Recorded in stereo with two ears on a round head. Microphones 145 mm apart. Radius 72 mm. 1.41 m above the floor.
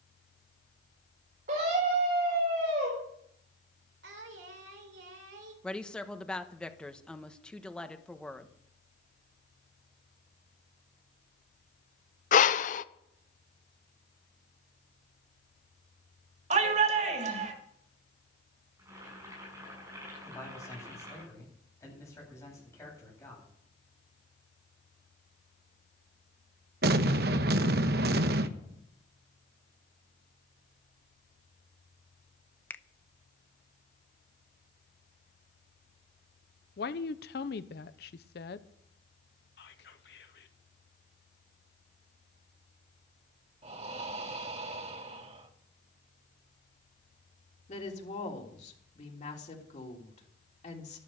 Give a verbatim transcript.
Ready circled about the victors, almost too delighted for word. Are you ready? The Bible sanctions slavery and misrepresents the character of God. Why do you tell me that? She said. I can hear it. Let its walls be massive gold and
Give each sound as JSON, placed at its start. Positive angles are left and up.
{"t": 1.5, "sound": "a scream", "side_deg": -50, "distance_m": 4.0}
{"t": 4.0, "sound": "singing", "side_deg": -80, "distance_m": 4.0}
{"t": 5.6, "sound": "a woman speaking", "side_deg": 5, "distance_m": 1.2}
{"t": 12.3, "sound": "breathing", "side_deg": 50, "distance_m": 0.6}
{"t": 16.5, "sound": "a shout", "side_deg": -45, "distance_m": 3.0}
{"t": 18.8, "sound": "boiling", "side_deg": -20, "distance_m": 7.0}
{"t": 20.2, "sound": "a man speaking", "side_deg": 20, "distance_m": 10.0}
{"t": 26.8, "sound": "an explosion", "side_deg": -65, "distance_m": 0.9}
{"t": 32.7, "sound": "a finger snap", "side_deg": 10, "distance_m": 0.5}
{"t": 36.8, "sound": "a woman speaking", "side_deg": 65, "distance_m": 0.8}
{"t": 39.6, "sound": "whispering", "side_deg": 70, "distance_m": 2.0}
{"t": 43.6, "sound": "breathing", "side_deg": -40, "distance_m": 1.5}
{"t": 47.7, "sound": "a woman speaking", "side_deg": 45, "distance_m": 3.0}